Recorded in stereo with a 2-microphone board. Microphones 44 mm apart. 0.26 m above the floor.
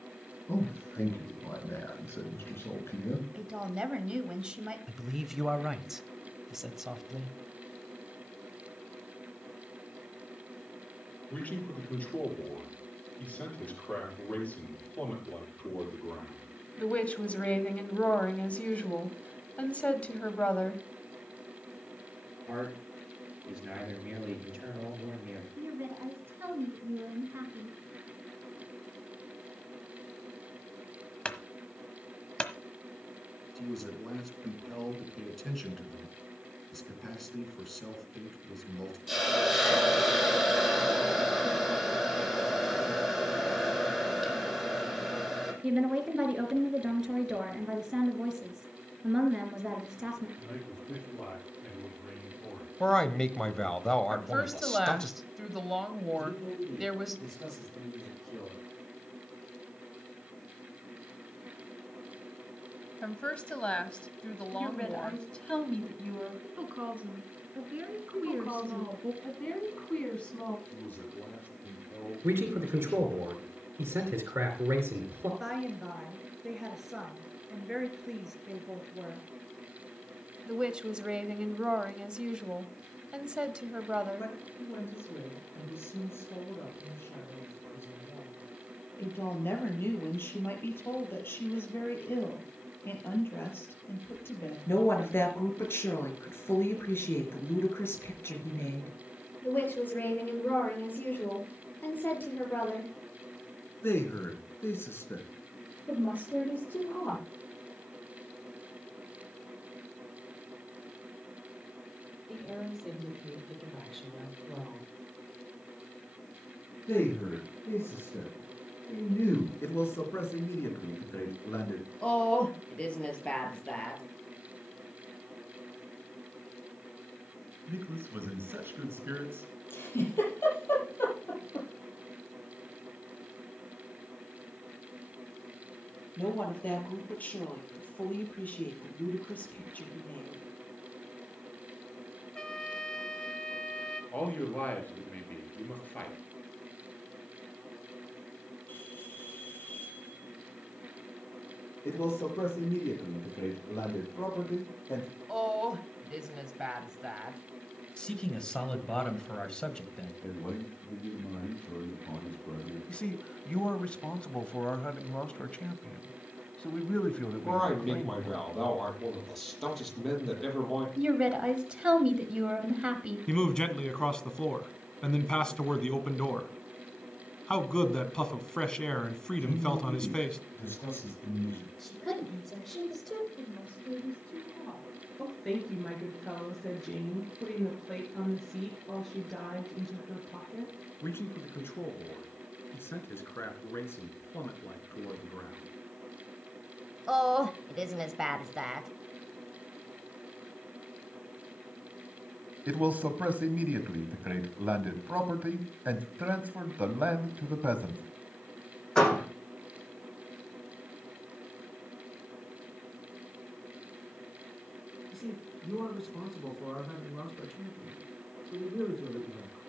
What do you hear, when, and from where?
0.5 s a man speaking: 70° left (ahead or behind), 4 m
3.3 s a woman speaking: 20° right (ahead or behind), 1.5 m
4.9 s a man speaking: 10° right (ahead or behind), 0.9 m
11.3 s a man speaking: 35° left (ahead or behind), 7.5 m
16.8 s a woman speaking: 35° left (ahead or behind), 1.6 m
22.5 s a man speaking: 20° right (ahead or behind), 4.5 m
25.6 s a woman speaking: 60° right (ahead or behind), 2.5 m
31.2 s a clunk: 25° left (ahead or behind), 1.3 m
33.5 s a man speaking: 5° left (ahead or behind), 3.5 m
39.1 s a hiss: 5° right (ahead or behind), 7 m
45.6 s a woman speaking: 15° right (ahead or behind), 4 m
50.4 s a man speaking: 25° left (ahead or behind), 7.5 m
52.8 s a man speaking: 15° left (ahead or behind), 1.0 m
54.1 s a woman speaking: 5° right (ahead or behind), 1.6 m
56.2 s a man speaking: 15° left (ahead or behind), 8.5 m
63.0 s a woman speaking: 25° left (ahead or behind), 1.2 m
64.5 s a woman speaking: 25° left (ahead or behind), 1.9 m
66.4 s a woman speaking: 35° right (ahead or behind), 3 m
68.1 s a woman speaking: 30° left (ahead or behind), 2.5 m
70.7 s a man speaking: 35° left (ahead or behind), 9 m
72.2 s a man speaking: 65° right (ahead or behind), 2.5 m
75.4 s a woman speaking: 5° right (ahead or behind), 4 m
80.5 s a woman speaking: 20° right (ahead or behind), 1.0 m
84.2 s a woman speaking: 65° left (ahead or behind), 5.5 m
89.0 s a woman speaking: 60° left (ahead or behind), 5 m
94.7 s a woman speaking: 65° left (ahead or behind), 4 m
99.4 s a woman speaking: 45° left (ahead or behind), 7 m
103.8 s a man speaking: 65° left (ahead or behind), 3.5 m
105.9 s a woman speaking: 45° left (ahead or behind), 8 m
112.3 s a woman speaking: centre (ahead or behind), 7.5 m
116.9 s a man speaking: 60° left (ahead or behind), 5 m
119.6 s a man speaking: 65° left (ahead or behind), 4 m
122.0 s a woman speaking: 25° left (ahead or behind), 4.5 m
127.7 s a man speaking: 60° right (ahead or behind), 3.5 m
129.7 s a giggle: 60° left (ahead or behind), 7.5 m
136.2 s a woman speaking: 40° left (ahead or behind), 5.5 m
142.3 s a trumpet: 15° left (ahead or behind), 1.0 m
144.1 s a man speaking: 40° left (ahead or behind), 5 m
148.7 s a bell: 45° left (ahead or behind), 8.5 m
151.8 s a man speaking: 65° left (ahead or behind), 5.5 m
155.3 s a woman speaking: 20° right (ahead or behind), 1.7 m
158.0 s a man speaking: 20° left (ahead or behind), 1.7 m
160.2 s a man speaking: 30° left (ahead or behind), 5.5 m
162.9 s a man speaking: 30° left (ahead or behind), 1.1 m
167.4 s a man speaking: 10° left (ahead or behind), 7 m
171.0 s a woman speaking: 25° right (ahead or behind), 1.7 m
173.3 s a man speaking: 15° left (ahead or behind), 1.8 m
179.4 s a man speaking: 60° left (ahead or behind), 9.5 m
181.8 s a woman speaking: 5° left (ahead or behind), 9.5 m
183.4 s a woman speaking: 25° left (ahead or behind), 6.5 m
185.2 s a woman speaking: 10° left (ahead or behind), 3.5 m
191.0 s a man speaking: 65° left (ahead or behind), 3.5 m
197.1 s a woman speaking: 10° right (ahead or behind), 1.0 m
202.7 s a man speaking: 40° right (ahead or behind), 1.8 m
208.9 s a door slam: 15° left (ahead or behind), 9.5 m
215.1 s a man speaking: centre (ahead or behind), 9 m